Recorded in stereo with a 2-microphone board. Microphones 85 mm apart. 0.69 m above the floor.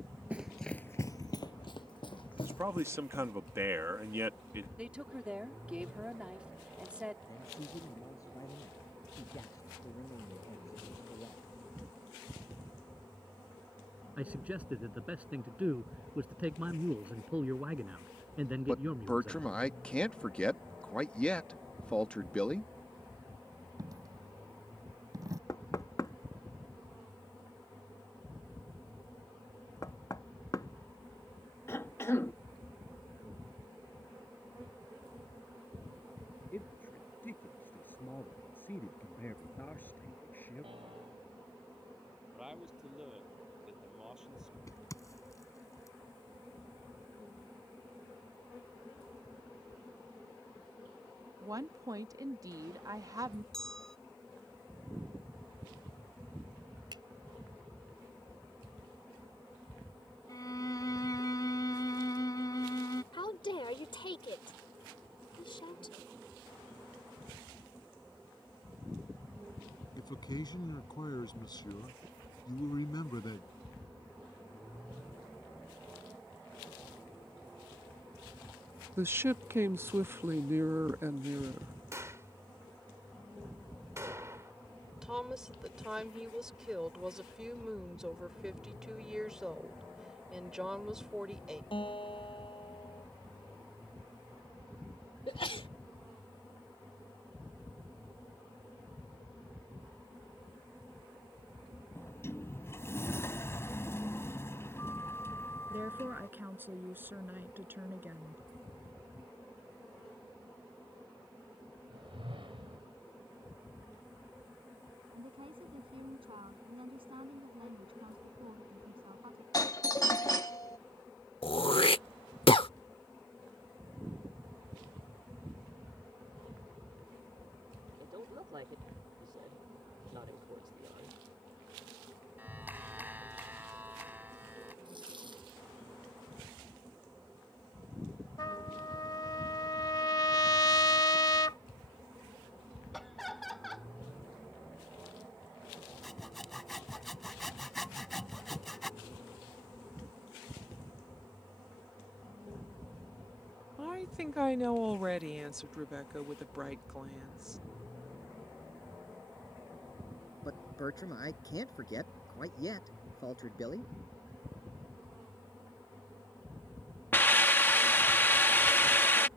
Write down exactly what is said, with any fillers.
It's probably some kind of a bear, and yet it... They took her there, gave her a knife, and said... She didn't know right in. She gasped the remainder of the I suggested that the best thing to do was to take my mules and pull your wagon out, and then get but your mules Bertram, out. I can't forget quite yet, faltered Billy. It's ridiculously small and conceited compared with our stanky ship. But I was to learn that the Martians... One point indeed I haven't... How dare you take it? I shouted. If occasion requires, monsieur, you will remember that... The ship came swiftly nearer and nearer. Thomas, at the time he was killed, was a few moons over fifty-two years old, and John was forty-eight. Therefore I counsel you, Sir Knight, to turn again. In the case of the hearing child, the understanding of language comes before the It don't look like it, he said, nodding towards the yard. I think I know already, answered Rebecca with a bright glance. But Bertram, I can't forget quite yet, faltered Billy.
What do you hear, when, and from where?
0.3 s running footsteps: 20° right (ahead or behind); by 3.3 s 75° left (ahead or behind)
2.4 s a man speaking: 30° right (ahead or behind)
4.8 s a woman speaking: 10° right (ahead or behind)
7.2 s a man speaking: 35° left (ahead or behind)
14.2 s a man speaking: 15° right (ahead or behind)
18.7 s a man speaking: 10° left (ahead or behind)
23.8 s a dropped coin: 45° right (ahead or behind)
25.5 s knocking: 40° left (ahead or behind)
31.7 s a cough: 30° left (ahead or behind)
36.5 s a man speaking: 20° left (ahead or behind)
40.6 s a piano: 90° right
42.3 s a man speaking: 5° right (ahead or behind)
44.7 s a crack: 35° left (ahead or behind)
51.4 s a woman speaking: 40° right (ahead or behind)
53.5 s a bell: 5° left (ahead or behind)
56.9 s a finger snap: 55° right (ahead or behind)
60.3 s a violin: 40° left (ahead or behind)
63.1 s a woman speaking: 65° left (ahead or behind)
70.0 s a man speaking: 50° left (ahead or behind)
79.0 s a woman speaking: 25° right (ahead or behind)
81.9 s a gunshot: 35° right (ahead or behind)
85.0 s a woman speaking: 5° right (ahead or behind)
91.7 s a guitar: 65° left (ahead or behind)
95.3 s a sneeze: 75° left (ahead or behind)
102.0 s a sliding door: 30° left (ahead or behind)
105.7 s a woman speaking: 20° right (ahead or behind)
111.9 s a whoosh: 80° right
115.2 s a woman speaking: 80° right
119.5 s a doorbell: 40° left (ahead or behind)
121.4 s throat clearing: 85° left
128.0 s a man speaking: 55° right (ahead or behind)
132.4 s a clap: 20° right (ahead or behind)
134.8 s a dropped coin: 60° right (ahead or behind)
138.4 s a trumpet: 50° left (ahead or behind)
142.9 s laughter: centre (ahead or behind)
146.0 s sawing: 5° left (ahead or behind)
153.8 s a woman speaking: 5° right (ahead or behind)
160.4 s a man speaking: 40° left (ahead or behind)
167.1 s a hiss: 25° left (ahead or behind)